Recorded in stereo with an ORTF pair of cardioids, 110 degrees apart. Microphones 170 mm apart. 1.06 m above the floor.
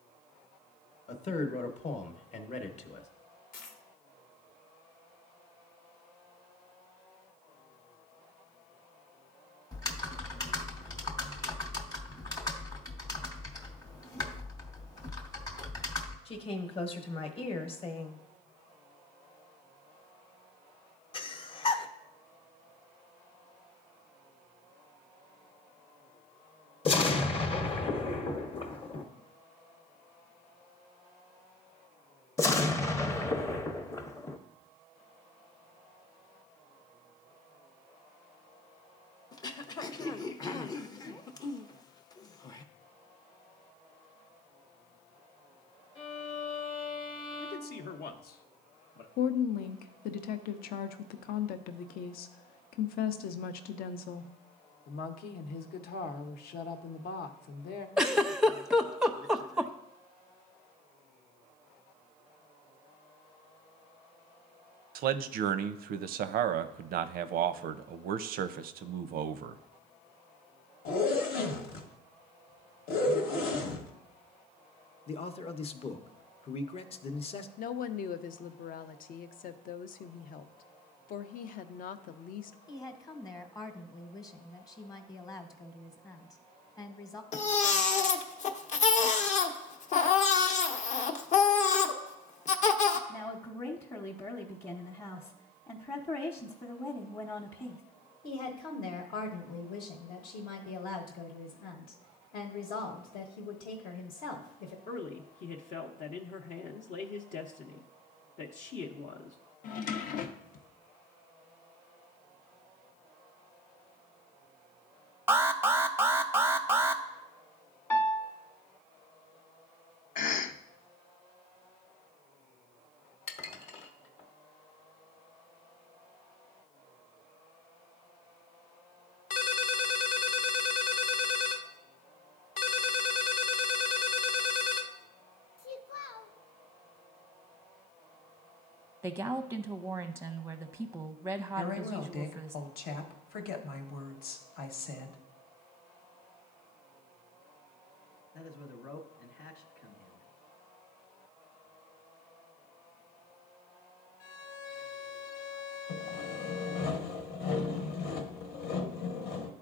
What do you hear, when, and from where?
1.1 s a man speaking: 40° left, 1.0 m
3.5 s a dropped coin: 60° left, 1.0 m
9.7 s typing on a keyboard: 20° left, 0.9 m
16.2 s a woman speaking: 35° left, 1.0 m
21.1 s breathing: 30° left, 0.6 m
26.9 s an explosion: 30° left, 0.9 m
32.4 s an explosion: 15° left, 0.7 m
39.3 s throat clearing: 25° left, 0.5 m
46.0 s a violin: 30° left, 1.0 m
47.4 s a man speaking: 70° left, 0.8 m
49.2 s a woman speaking: 65° left, 0.6 m
54.9 s a woman speaking: 70° left, 0.9 m
58.0 s a giggle: 5° right, 0.6 m
65.0 s a man speaking: 65° right, 0.5 m
70.8 s a zipper: 65° left, 1.1 m
75.1 s a man speaking: 35° left, 0.7 m
77.6 s a woman speaking: 55° left, 0.6 m
82.7 s a woman speaking: 20° left, 1.0 m
87.3 s a baby crying: 45° left, 0.8 m
93.1 s a woman speaking: 15° left, 0.9 m
98.2 s a woman speaking: 70° left, 1.1 m
104.9 s a man speaking: 50° left, 0.7 m
109.6 s a drawer: 55° left, 0.6 m
115.3 s an alarm: 15° right, 0.5 m
117.9 s a piano: 10° left, 0.9 m
120.2 s a cough: 50° left, 0.7 m
123.3 s dishes clattering: 40° left, 0.9 m
129.3 s a ringtone: 50° left, 0.9 m
135.6 s a child speaking: 65° left, 1.0 m
139.0 s a woman speaking: 15° right, 0.6 m
141.6 s a woman speaking: 65° left, 1.1 m
148.3 s a man speaking: 70° left, 1.1 m
154.2 s a violin: 60° left, 0.7 m
155.9 s sawing: 70° left, 1.1 m